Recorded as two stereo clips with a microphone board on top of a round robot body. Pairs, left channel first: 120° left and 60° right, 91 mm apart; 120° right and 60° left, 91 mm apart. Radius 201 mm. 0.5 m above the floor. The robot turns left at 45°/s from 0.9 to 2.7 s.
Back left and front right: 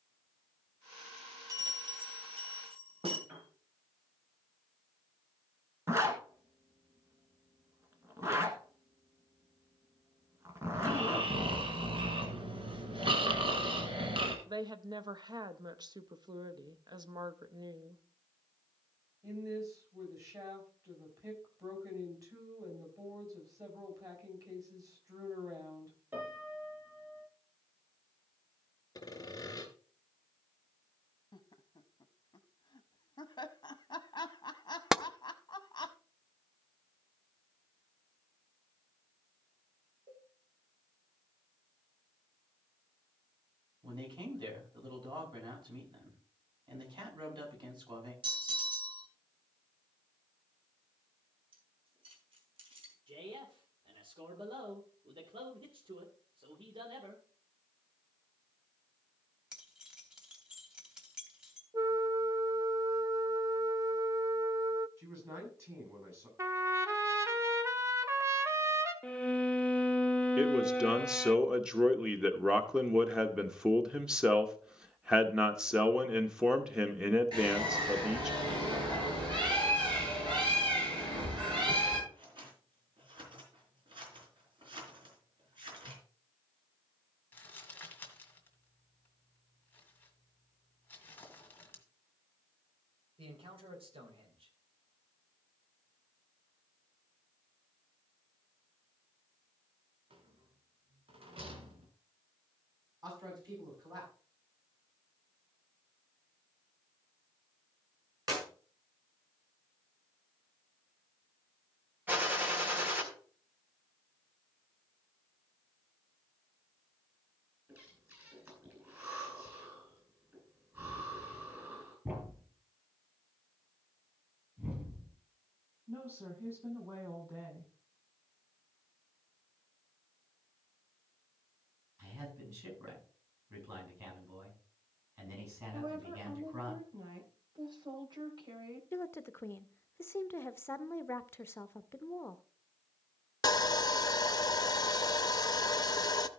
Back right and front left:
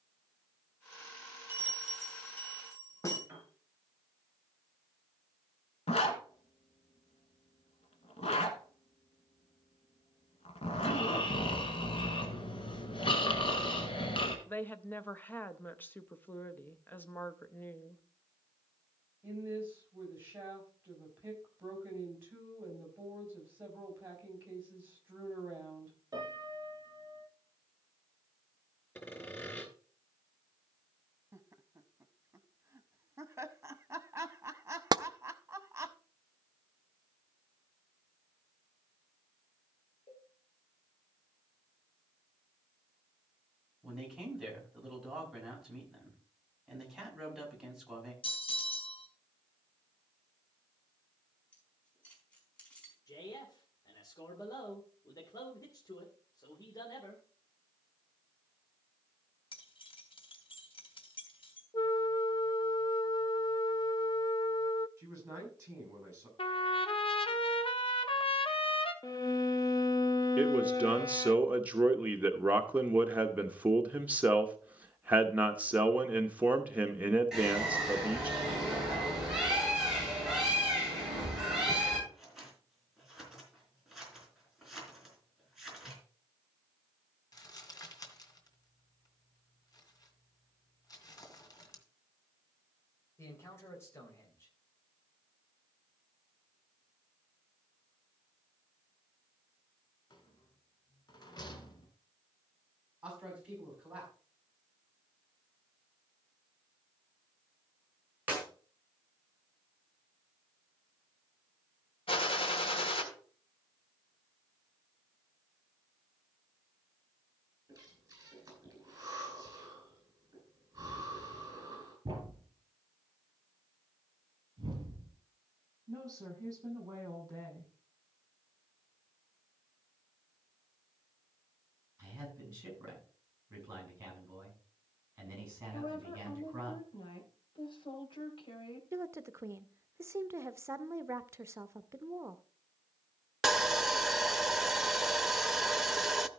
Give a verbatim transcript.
They had never had much superfluity, as Margaret knew. In this were the shaft of a pick broken in two and the boards of several packing cases strewn around. When they came there, the little dog ran out to meet them, and the cat rubbed up against Guave. J F, and a score below, with a clove hitched to it, so he's unever. She was nineteen when I saw... It was done so adroitly that Rocklin would have been fooled himself had not Selwyn informed him in advance of each... The encounter at Stonehenge. Ostrog's people have collapsed. No, sir, he's been away all day. I have been shipwrecked, replied the cabin boy, and then he sat However, up and began to cry. On the third night, the soldier carried... She looked at the queen, who seemed to have suddenly wrapped herself up in wool.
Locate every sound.
1.5 s a bell: 5° right, 2.5 m; by 3.2 s 60° right, 2.5 m
3.3 s a piano: 5° right, 6 m
5.9 s a zipper: 120° right, 1.4 m
10.7 s snoring: 90° right, 1.3 m
14.5 s a woman speaking: 55° right, 1.2 m
19.2 s a woman speaking: 5° right, 5.5 m
26.1 s a piano: 10° left, 5 m
28.9 s sawing: 170° left, 2.5 m
31.3 s laughter: 120° left, 1.1 m
34.9 s tapping: 25° left, 0.6 m
40.1 s a cowbell: 90° right, 4 m
43.8 s a man speaking: 25° right, 5.5 m
48.2 s a bell: 95° right, 1.7 m
51.5 s keys jangling: 40° right, 5 m
53.1 s a man speaking: 70° right, 3 m
59.5 s keys jangling: 140° right, 3 m
61.7 s a flute: 95° right, 0.6 m
65.0 s a man speaking: straight ahead, 6 m
66.4 s a trumpet: 115° right, 1.3 m
69.0 s a violin: 160° right, 1.0 m
70.4 s a man speaking: 10° left, 1.3 m
77.3 s a bird: 25° right, 8.5 m
82.1 s scissors: 25° right, 4 m
87.3 s crumpling: 170° right, 2 m
93.2 s a man speaking: 60° right, 3.5 m
100.1 s a rattle: 75° right, 2 m
103.0 s a man speaking: 15° right, 6 m
108.3 s a clap: 10° right, 5.5 m
112.1 s a gunshot: 130° right, 3 m
117.7 s breathing: 5° left, 5 m
122.0 s a thud: 15° left, 2.5 m
125.9 s a woman speaking: 10° left, 7.5 m
132.0 s a man speaking: straight ahead, 8.5 m
135.7 s a woman speaking: 95° right, 3.5 m
138.9 s a woman speaking: 85° left, 0.9 m
143.4 s sawing: 145° left, 0.9 m